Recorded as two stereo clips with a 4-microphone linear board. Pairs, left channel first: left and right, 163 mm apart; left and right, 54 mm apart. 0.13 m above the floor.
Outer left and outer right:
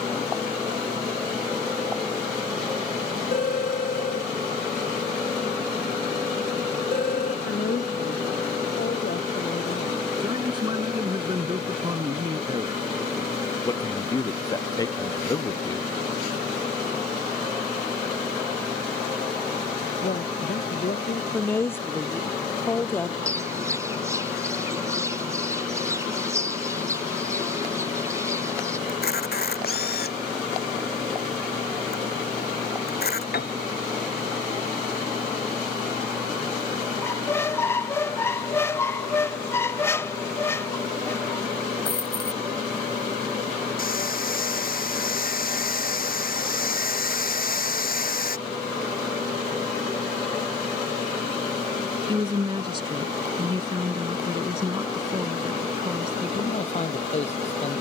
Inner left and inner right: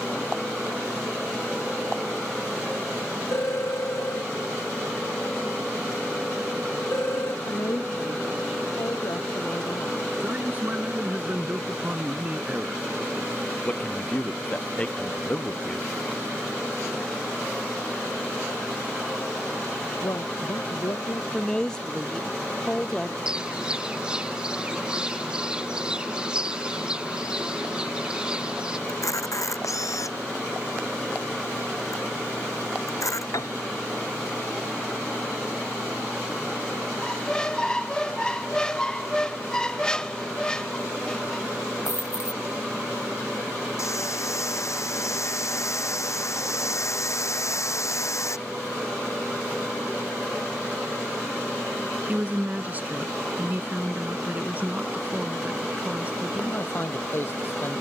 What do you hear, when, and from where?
3.3 s a phone ringing: 60° left (ahead or behind)
7.5 s a woman speaking: 70° left (ahead or behind)
10.2 s a man speaking: 30° right (ahead or behind)
13.6 s a man speaking: 25° left (ahead or behind)
20.0 s a man speaking: 65° left (ahead or behind)
21.3 s a woman speaking: 15° left (ahead or behind)
23.3 s a bird: 15° right (ahead or behind)
28.9 s a camera shutter: 75° left (ahead or behind)
33.3 s a piano: 70° left (ahead or behind)
37.0 s a squeak: 15° left (ahead or behind)
41.9 s a dropped coin: 65° left (ahead or behind)
43.8 s hammering: 60° left (ahead or behind)
52.1 s a woman speaking: 30° right (ahead or behind)
56.4 s a man speaking: 45° left (ahead or behind)